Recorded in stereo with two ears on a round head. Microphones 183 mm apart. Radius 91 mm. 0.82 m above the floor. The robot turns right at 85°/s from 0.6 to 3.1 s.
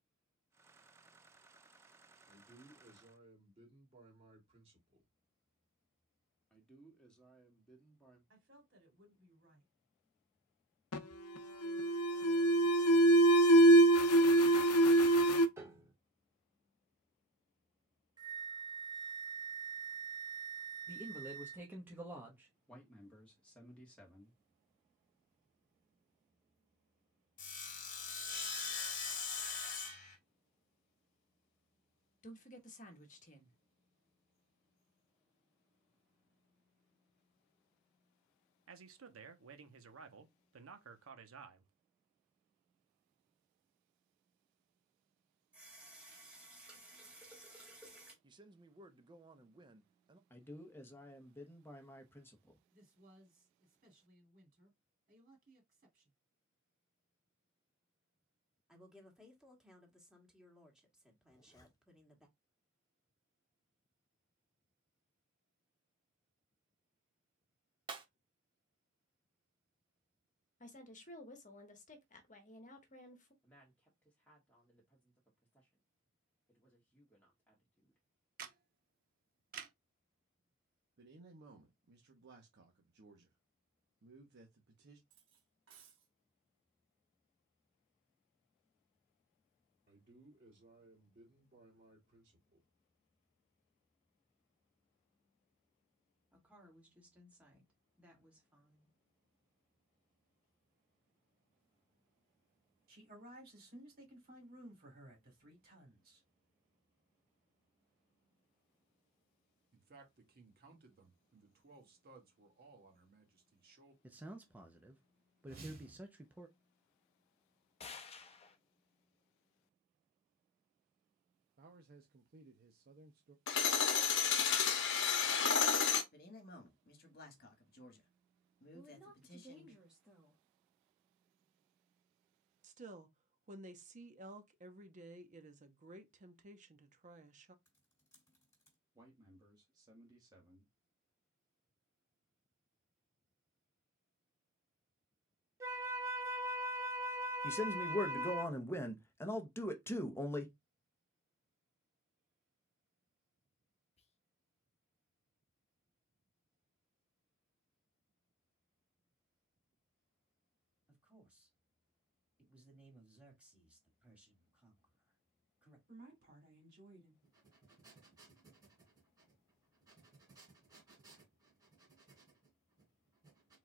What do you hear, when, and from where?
2.3 s a man speaking: 140° left, 2.5 m; by 5.1 s 150° right, 2.5 m
6.5 s a man speaking: 5° left (ahead or behind), 1.6 m
8.3 s a woman speaking: 65° right (ahead or behind), 3 m
10.9 s an alarm: 80° left, 0.6 m
15.6 s a piano: 10° right (ahead or behind), 0.9 m
18.2 s a flute: 20° right (ahead or behind), 0.5 m
20.9 s a man speaking: 10° right (ahead or behind), 1.0 m
22.7 s a man speaking: 5° left (ahead or behind), 1.2 m
27.4 s sawing: 40° left (ahead or behind), 1.3 m
32.2 s a woman speaking: 40° left (ahead or behind), 1.2 m
38.7 s a man speaking: 70° right (ahead or behind), 1.0 m
45.5 s a running tap: 5° right (ahead or behind), 2 m
48.2 s a man speaking: 20° right (ahead or behind), 0.7 m
50.3 s a man speaking: 10° left (ahead or behind), 1.0 m
52.7 s a man speaking: 45° right (ahead or behind), 2.5 m
58.7 s a woman speaking: 5° right (ahead or behind), 1.7 m
61.3 s a zipper: 20° left (ahead or behind), 0.9 m
67.9 s breaking glass: 25° right (ahead or behind), 0.8 m
70.6 s a woman speaking: 40° left (ahead or behind), 1.2 m
73.4 s a woman speaking: 5° left (ahead or behind), 1.5 m
78.4 s a camera shutter: 45° right (ahead or behind), 0.8 m
81.0 s a man speaking: 55° right (ahead or behind), 0.9 m
85.1 s cutlery clinking: 65° right (ahead or behind), 1.3 m
89.9 s a man speaking: 40° right (ahead or behind), 3 m
96.3 s a woman speaking: 5° right (ahead or behind), 2 m
102.9 s a man speaking: 50° right (ahead or behind), 3 m
109.7 s a man speaking: 50° right (ahead or behind), 1.7 m
114.0 s a man speaking: 10° right (ahead or behind), 0.6 m
115.5 s a whoosh: 45° right (ahead or behind), 2.5 m
117.8 s a gunshot: 30° left (ahead or behind), 0.6 m
121.6 s a man speaking: 50° right (ahead or behind), 0.7 m
123.5 s hammering: 60° left (ahead or behind), 0.9 m
126.1 s a man speaking: 50° left (ahead or behind), 1.5 m
128.7 s a woman speaking: 5° right (ahead or behind), 1.3 m
132.6 s a woman speaking: 35° right (ahead or behind), 0.9 m
137.7 s typing on a keyboard: 15° left (ahead or behind), 2 m
138.9 s a man speaking: 20° right (ahead or behind), 1.3 m
145.6 s a flute: 15° right (ahead or behind), 0.8 m
147.4 s a man speaking: 10° left (ahead or behind), 0.8 m
154.0 s whispering: 30° left (ahead or behind), 1.0 m
160.9 s a man speaking: 5° right (ahead or behind), 2.0 m
165.9 s a woman speaking: 45° right (ahead or behind), 3 m
167.2 s breathing: 20° right (ahead or behind), 2.5 m